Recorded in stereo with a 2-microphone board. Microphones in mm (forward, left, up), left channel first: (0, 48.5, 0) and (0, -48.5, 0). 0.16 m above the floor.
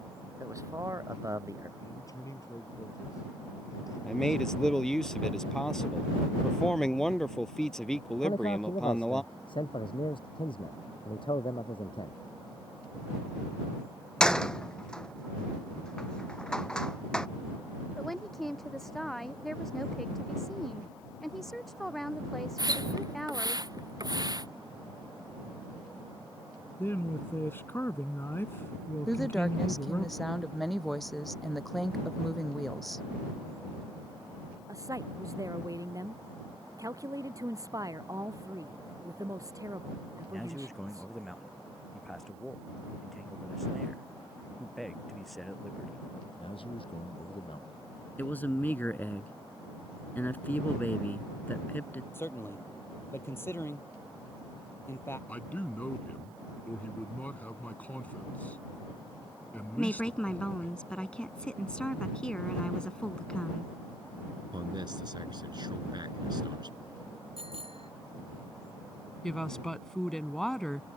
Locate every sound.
0.4 s a man speaking: 35° right (ahead or behind)
1.8 s a man speaking: 35° left (ahead or behind)
4.1 s a man speaking: 5° left (ahead or behind)
8.2 s a man speaking: 60° left (ahead or behind)
14.2 s a door slam: 10° left (ahead or behind)
18.0 s a woman speaking: 5° left (ahead or behind)
22.6 s a splash: 40° right (ahead or behind)
26.8 s a man speaking: 25° left (ahead or behind)
29.1 s a woman speaking: centre (ahead or behind)
34.7 s a woman speaking: 35° right (ahead or behind)
40.3 s a man speaking: centre (ahead or behind)
46.4 s a man speaking: 65° left (ahead or behind)
48.2 s a man speaking: 20° left (ahead or behind)
52.1 s a man speaking: 25° left (ahead or behind)
55.3 s a man speaking: 15° left (ahead or behind)
59.8 s a woman speaking: 10° left (ahead or behind)
64.5 s a man speaking: 50° right (ahead or behind)
67.4 s a bicycle bell: 70° right (ahead or behind)
69.2 s a woman speaking: 5° left (ahead or behind)